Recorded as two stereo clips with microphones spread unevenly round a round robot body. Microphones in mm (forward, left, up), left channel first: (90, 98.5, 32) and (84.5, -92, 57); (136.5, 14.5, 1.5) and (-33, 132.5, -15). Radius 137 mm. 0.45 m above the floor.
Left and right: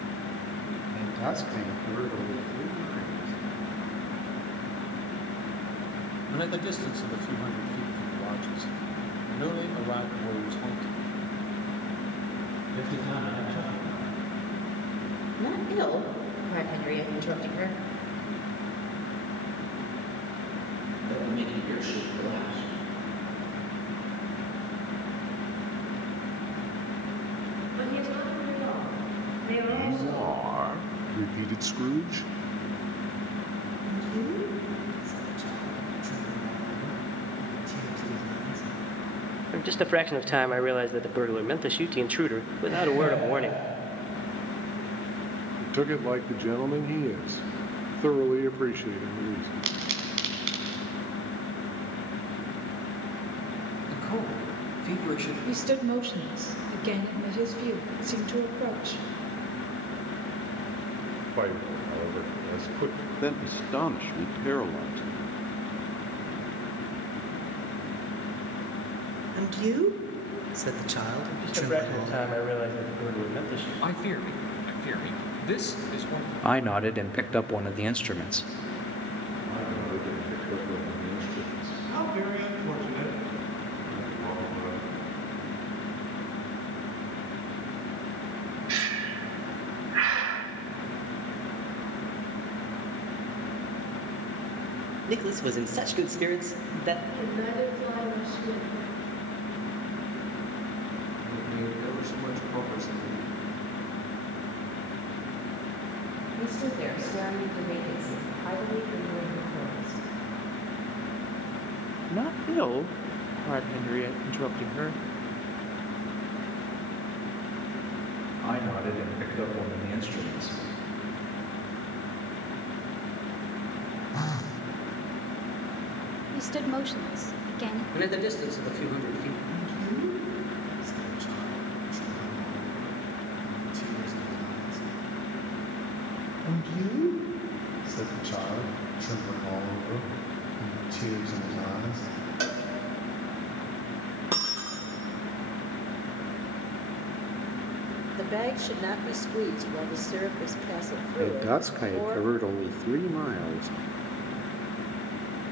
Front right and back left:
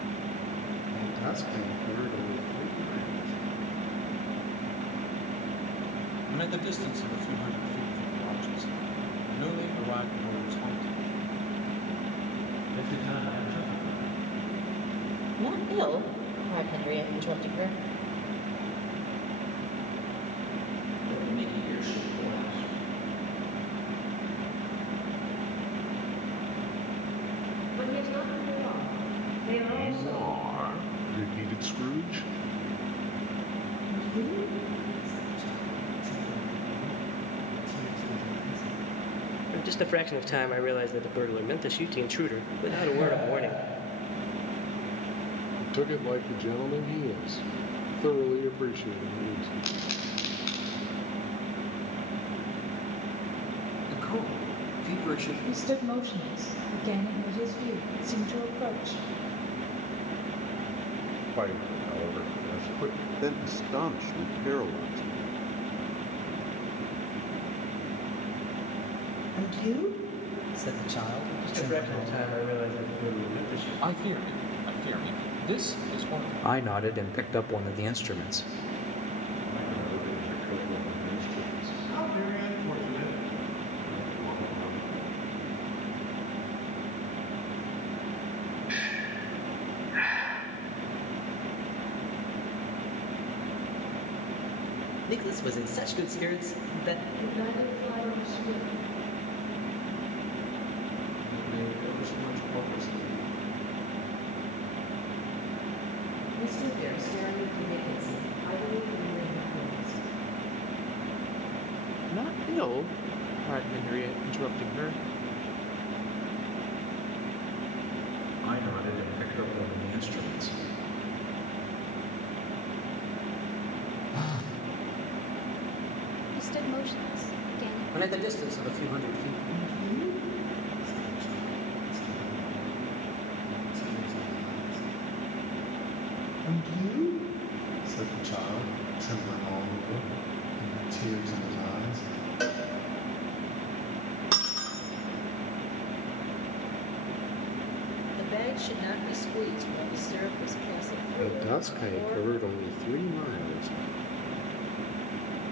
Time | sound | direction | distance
0.9 | a man speaking | 5° right | 2.5 m
6.3 | a man speaking | 25° left | 2 m
12.7 | a man speaking | 155° right | 5 m
15.4 | a woman speaking | 90° left | 2 m
21.1 | a man speaking | 105° right | 8.5 m
27.8 | a woman speaking | 125° right | 7.5 m
29.7 | a man speaking | 155° right | 0.7 m
33.8 | a man speaking | 85° right | 3.5 m
39.5 | a man speaking | 5° right | 1.0 m
42.7 | laughter | 55° right | 8 m
45.6 | a man speaking | 10° right | 0.9 m
49.6 | a pop | 80° right | 3 m
53.9 | a man speaking | 30° left | 4 m
55.5 | a woman speaking | 140° right | 1.6 m
61.4 | a man speaking | 135° right | 1.6 m
63.2 | a man speaking | 125° left | 0.8 m
69.3 | a man speaking | 110° right | 1.5 m
71.3 | a man speaking | 5° left | 2 m
73.8 | a man speaking | 80° left | 1.7 m
76.4 | a man speaking | 30° left | 1.0 m
79.4 | a man speaking | 150° right | 7 m
81.9 | a man speaking | 115° right | 5 m
88.7 | breathing | 130° right | 0.6 m
95.1 | a man speaking | 60° right | 1.4 m
97.0 | a woman speaking | 55° right | 7.5 m
101.2 | a man speaking | 20° right | 6 m
106.4 | a woman speaking | 5° left | 3.5 m
112.1 | a woman speaking | 55° left | 0.7 m
118.4 | a man speaking | straight behind | 4.5 m
124.1 | a phone buzzing | 30° left | 0.8 m
126.3 | a woman speaking | 5° left | 1.2 m
127.9 | a man speaking | 75° left | 2.5 m
129.5 | a man speaking | 110° right | 4 m
136.4 | a man speaking | 30° left | 3 m
142.4 | a cowbell | 125° right | 1.2 m
144.3 | breaking glass | 175° right | 2 m
148.2 | a woman speaking | 15° right | 1.9 m
151.2 | a man speaking | 15° right | 1.2 m